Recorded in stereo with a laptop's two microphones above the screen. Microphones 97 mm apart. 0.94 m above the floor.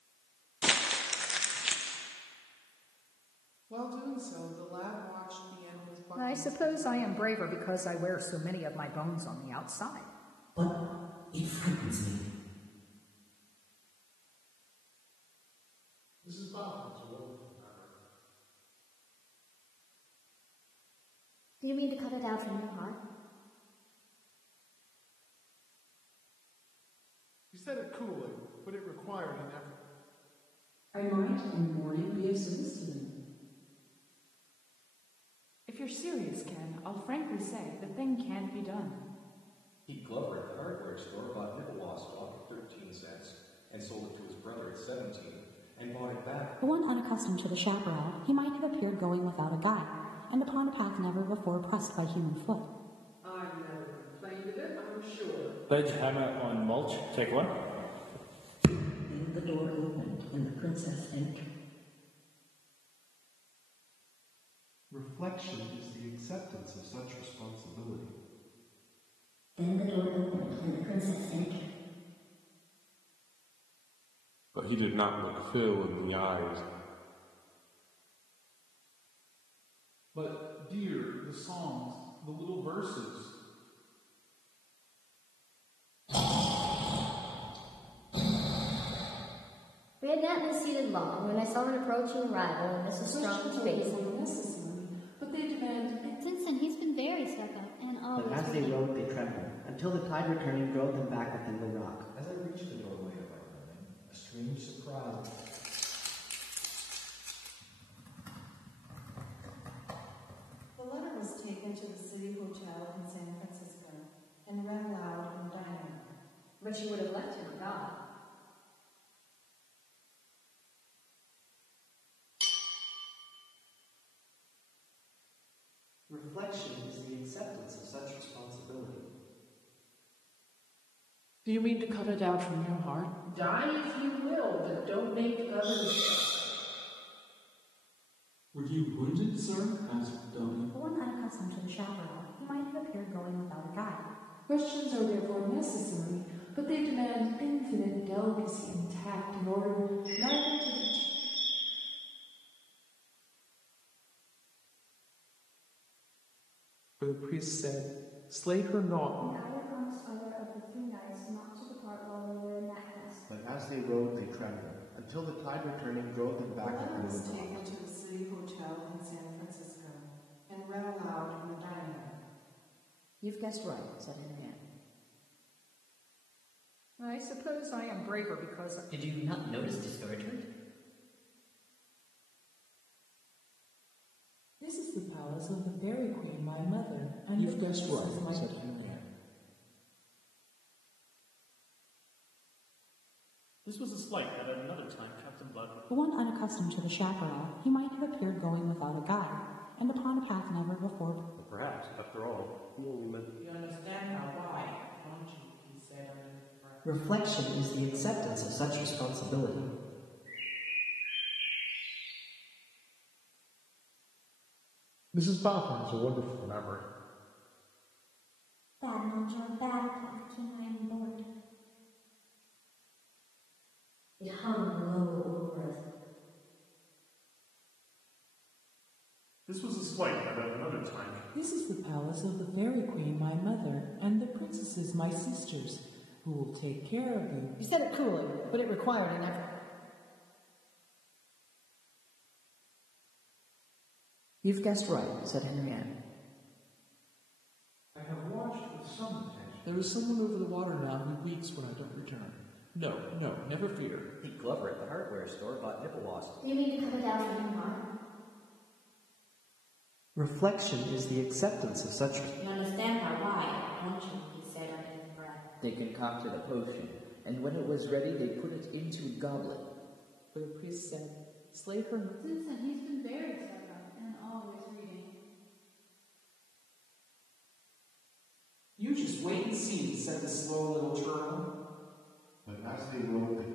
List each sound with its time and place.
0.6 s crumpling: 5° right (ahead or behind), 0.7 m
3.7 s a woman speaking: 65° right (ahead or behind), 1.2 m
6.2 s a woman speaking: 25° left (ahead or behind), 0.5 m
10.6 s a man speaking: 65° right (ahead or behind), 2.5 m
16.2 s a man speaking: 80° right, 3 m
21.6 s a woman speaking: 30° left (ahead or behind), 0.7 m
27.5 s a man speaking: 5° left (ahead or behind), 1.2 m
30.9 s a woman speaking: 30° left (ahead or behind), 1.9 m
35.7 s a woman speaking: 10° left (ahead or behind), 1.1 m
39.9 s a man speaking: 60° left (ahead or behind), 1.3 m
46.6 s a woman speaking: 65° right (ahead or behind), 0.5 m
53.2 s a woman speaking: 10° right (ahead or behind), 3 m
55.7 s hammering: 75° right (ahead or behind), 0.6 m
59.1 s a woman speaking: 70° left (ahead or behind), 0.9 m
64.9 s a man speaking: 10° left (ahead or behind), 1.0 m
69.6 s a woman speaking: 70° right (ahead or behind), 2.0 m
74.6 s a man speaking: 60° right (ahead or behind), 0.5 m
80.2 s a man speaking: 60° right (ahead or behind), 0.8 m
86.1 s snoring: 60° left (ahead or behind), 1.5 m
90.0 s a woman speaking: 20° right (ahead or behind), 1.2 m
93.1 s a woman speaking: 70° right (ahead or behind), 2.0 m
96.2 s a woman speaking: 70° left (ahead or behind), 0.6 m
98.2 s a man speaking: 15° left (ahead or behind), 0.5 m
102.1 s a man speaking: 10° left (ahead or behind), 3.5 m
105.2 s crumpling: 25° right (ahead or behind), 0.7 m
107.6 s typing on a keyboard: 25° right (ahead or behind), 1.5 m
110.8 s a woman speaking: 65° left (ahead or behind), 1.9 m
116.6 s a woman speaking: 25° left (ahead or behind), 2 m
122.4 s a bell: 80° right, 2.5 m
126.1 s a man speaking: 35° right (ahead or behind), 2.5 m
131.5 s a woman speaking: 10° right (ahead or behind), 0.6 m
133.2 s a woman speaking: 70° right (ahead or behind), 2 m
135.6 s a hiss: 50° right (ahead or behind), 2.5 m
138.5 s a man speaking: 70° right (ahead or behind), 2 m
140.7 s a woman speaking: 25° left (ahead or behind), 1.0 m
144.5 s a woman speaking: 15° right (ahead or behind), 0.9 m
150.1 s a bird: 65° right (ahead or behind), 1.2 m
157.0 s a woman speaking: 5° left (ahead or behind), 0.9 m
159.2 s a woman speaking: 40° right (ahead or behind), 1.0 m
163.3 s a man speaking: 35° right (ahead or behind), 1.1 m
166.6 s a woman speaking: 65° right (ahead or behind), 2 m
173.2 s a woman speaking: 30° right (ahead or behind), 0.9 m
177.0 s a woman speaking: 20° right (ahead or behind), 0.8 m
178.9 s a man speaking: 10° right (ahead or behind), 1.0 m
184.6 s a woman speaking: 45° left (ahead or behind), 0.8 m
187.4 s a woman speaking: 60° right (ahead or behind), 0.8 m
193.7 s a man speaking: 70° left (ahead or behind), 0.8 m
195.9 s a woman speaking: 60° left (ahead or behind), 0.6 m
201.4 s a man speaking: 40° left (ahead or behind), 0.6 m
203.4 s a woman speaking: 80° right, 2.5 m
206.8 s a man speaking: 40° left (ahead or behind), 1.3 m
210.3 s a bird: 85° right, 1.9 m
215.1 s a man speaking: 20° right (ahead or behind), 0.5 m
218.8 s a woman speaking: 55° left (ahead or behind), 1.2 m
224.2 s a woman speaking: 75° right (ahead or behind), 3.5 m
229.5 s a man speaking: 25° right (ahead or behind), 1.8 m
231.3 s a woman speaking: 50° right (ahead or behind), 0.7 m
237.6 s a man speaking: 60° left (ahead or behind), 0.6 m
244.4 s a woman speaking: 30° right (ahead or behind), 0.8 m
247.9 s a man speaking: 70° right (ahead or behind), 2 m
249.7 s a woman speaking: 65° right (ahead or behind), 0.6 m
254.2 s a man speaking: 25° right (ahead or behind), 1.1 m
256.4 s a woman speaking: 30° right (ahead or behind), 3 m
260.2 s a man speaking: 30° right (ahead or behind), 0.7 m
262.4 s a woman speaking: 60° right (ahead or behind), 1.8 m
265.6 s a man speaking: 40° right (ahead or behind), 0.6 m
270.4 s a woman speaking: 65° right (ahead or behind), 0.7 m
272.2 s a woman speaking: 35° right (ahead or behind), 1.2 m
278.8 s a woman speaking: 80° right, 2.5 m
282.5 s a man speaking: 50° right (ahead or behind), 2 m